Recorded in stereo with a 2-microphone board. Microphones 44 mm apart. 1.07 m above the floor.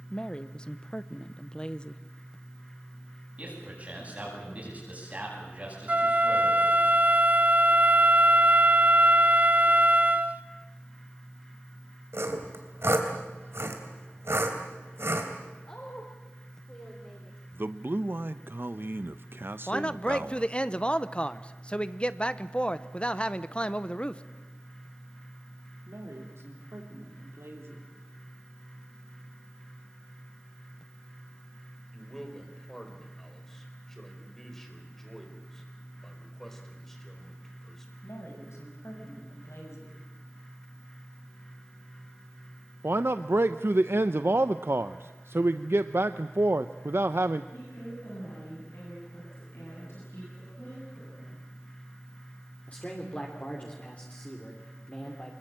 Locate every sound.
0.1 s a woman speaking: 20° left (ahead or behind), 0.8 m
3.4 s a man speaking: 30° right (ahead or behind), 10 m
5.9 s a flute: 35° right (ahead or behind), 0.9 m
12.1 s sawing: 65° right (ahead or behind), 3 m
15.7 s a woman speaking: 35° left (ahead or behind), 4 m
17.5 s a man speaking: 50° right (ahead or behind), 0.7 m
19.7 s a man speaking: 25° left (ahead or behind), 0.8 m
25.9 s a woman speaking: 75° right (ahead or behind), 3 m
31.9 s a man speaking: 5° left (ahead or behind), 4 m
38.0 s a woman speaking: 85° left, 7 m
42.8 s a man speaking: 60° right (ahead or behind), 0.6 m
47.5 s a woman speaking: 65° left (ahead or behind), 9 m
52.7 s a man speaking: 30° left (ahead or behind), 3 m